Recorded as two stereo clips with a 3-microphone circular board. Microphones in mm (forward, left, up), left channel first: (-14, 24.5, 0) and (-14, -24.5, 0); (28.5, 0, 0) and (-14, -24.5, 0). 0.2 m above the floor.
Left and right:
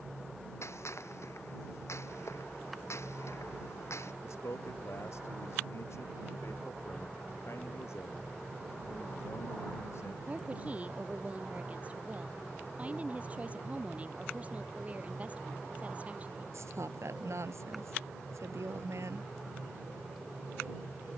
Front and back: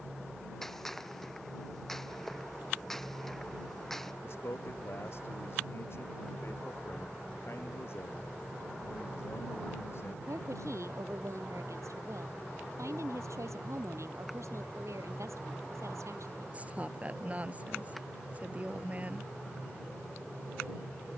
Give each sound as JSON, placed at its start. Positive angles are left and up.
{"t": 0.6, "sound": "a gunshot", "azimuth_deg": 115}
{"t": 4.2, "sound": "a man speaking", "azimuth_deg": 65}
{"t": 10.3, "sound": "a woman speaking", "azimuth_deg": -150}
{"t": 16.5, "sound": "a woman speaking", "azimuth_deg": -90}